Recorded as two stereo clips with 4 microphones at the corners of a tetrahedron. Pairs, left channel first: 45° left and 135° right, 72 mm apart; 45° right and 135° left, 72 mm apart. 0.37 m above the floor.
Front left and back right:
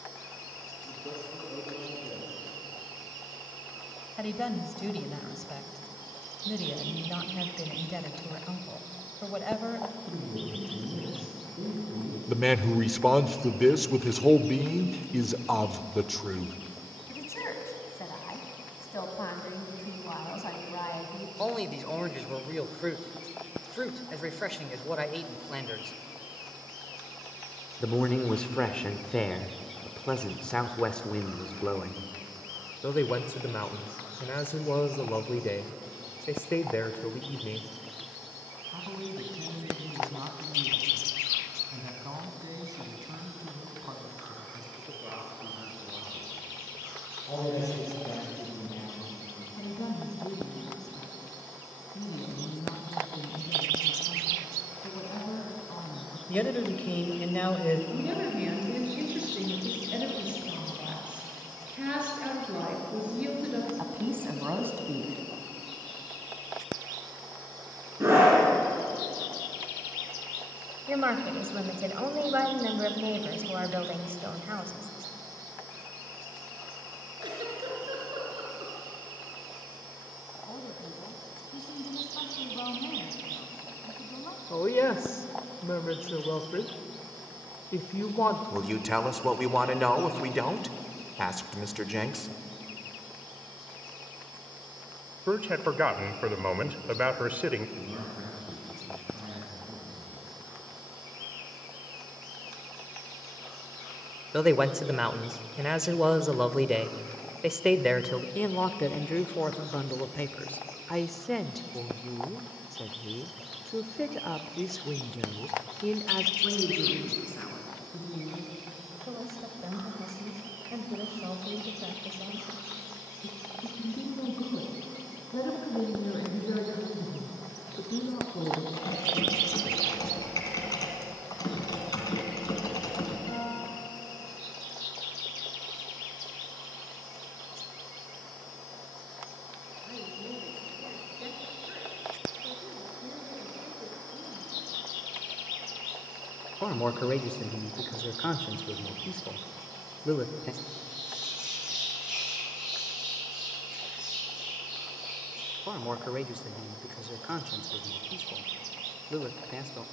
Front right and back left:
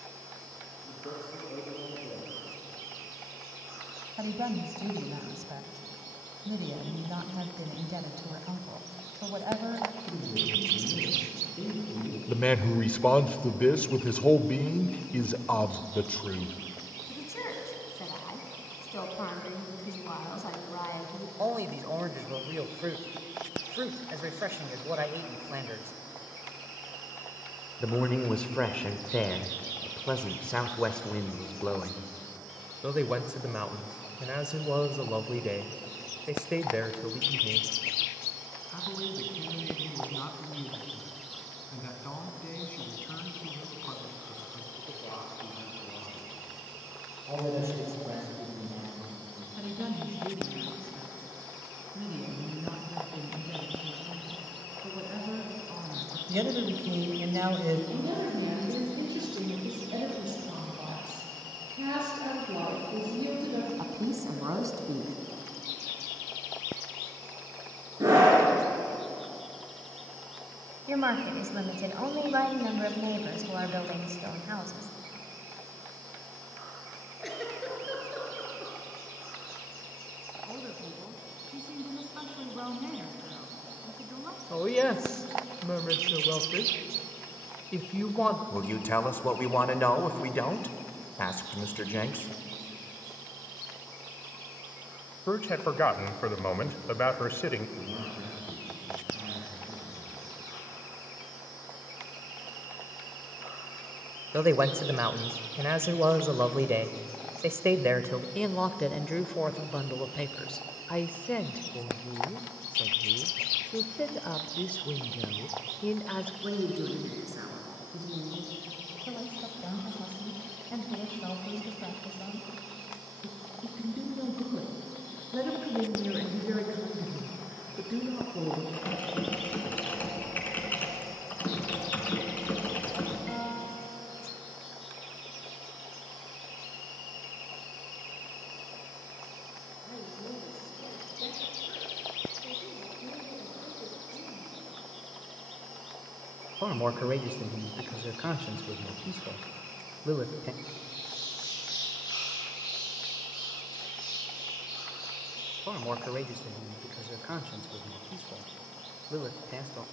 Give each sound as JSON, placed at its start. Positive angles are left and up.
{"t": 0.8, "sound": "a man speaking", "azimuth_deg": -40, "distance_m": 5.5}
{"t": 4.2, "sound": "a woman speaking", "azimuth_deg": 130, "distance_m": 1.8}
{"t": 10.1, "sound": "a man speaking", "azimuth_deg": -125, "distance_m": 7.0}
{"t": 12.3, "sound": "a man speaking", "azimuth_deg": -45, "distance_m": 0.8}
{"t": 17.1, "sound": "a woman speaking", "azimuth_deg": 0, "distance_m": 3.0}
{"t": 21.4, "sound": "a man speaking", "azimuth_deg": 130, "distance_m": 1.2}
{"t": 27.8, "sound": "a man speaking", "azimuth_deg": 0, "distance_m": 1.0}
{"t": 32.8, "sound": "a man speaking", "azimuth_deg": 70, "distance_m": 0.9}
{"t": 38.7, "sound": "a man speaking", "azimuth_deg": -110, "distance_m": 3.0}
{"t": 44.8, "sound": "a man speaking", "azimuth_deg": -70, "distance_m": 5.5}
{"t": 47.3, "sound": "a man speaking", "azimuth_deg": 85, "distance_m": 8.5}
{"t": 49.6, "sound": "a woman speaking", "azimuth_deg": 70, "distance_m": 4.0}
{"t": 56.3, "sound": "a man speaking", "azimuth_deg": 105, "distance_m": 1.8}
{"t": 57.9, "sound": "a woman speaking", "azimuth_deg": 150, "distance_m": 6.5}
{"t": 63.8, "sound": "a woman speaking", "azimuth_deg": 165, "distance_m": 2.5}
{"t": 68.0, "sound": "a scream", "azimuth_deg": 170, "distance_m": 5.0}
{"t": 70.9, "sound": "a woman speaking", "azimuth_deg": 175, "distance_m": 1.9}
{"t": 77.2, "sound": "a giggle", "azimuth_deg": -135, "distance_m": 4.5}
{"t": 80.3, "sound": "a woman speaking", "azimuth_deg": 65, "distance_m": 2.5}
{"t": 84.5, "sound": "a woman speaking", "azimuth_deg": 30, "distance_m": 1.0}
{"t": 88.5, "sound": "a man speaking", "azimuth_deg": -45, "distance_m": 1.3}
{"t": 95.3, "sound": "a man speaking", "azimuth_deg": -75, "distance_m": 1.0}
{"t": 97.8, "sound": "a man speaking", "azimuth_deg": 175, "distance_m": 4.5}
{"t": 104.3, "sound": "a man speaking", "azimuth_deg": 145, "distance_m": 0.9}
{"t": 108.3, "sound": "a woman speaking", "azimuth_deg": 25, "distance_m": 0.9}
{"t": 110.9, "sound": "a woman speaking", "azimuth_deg": -35, "distance_m": 0.8}
{"t": 116.4, "sound": "a woman speaking", "azimuth_deg": 105, "distance_m": 4.5}
{"t": 119.1, "sound": "a woman speaking", "azimuth_deg": -105, "distance_m": 2.0}
{"t": 123.2, "sound": "a woman speaking", "azimuth_deg": 65, "distance_m": 4.0}
{"t": 128.7, "sound": "typing on a keyboard", "azimuth_deg": 20, "distance_m": 3.5}
{"t": 133.3, "sound": "a guitar", "azimuth_deg": 30, "distance_m": 3.5}
{"t": 139.8, "sound": "a woman speaking", "azimuth_deg": -75, "distance_m": 5.5}
{"t": 146.6, "sound": "a man speaking", "azimuth_deg": 100, "distance_m": 0.9}
{"t": 150.6, "sound": "a bird", "azimuth_deg": -55, "distance_m": 7.0}
{"t": 155.7, "sound": "a man speaking", "azimuth_deg": 170, "distance_m": 1.1}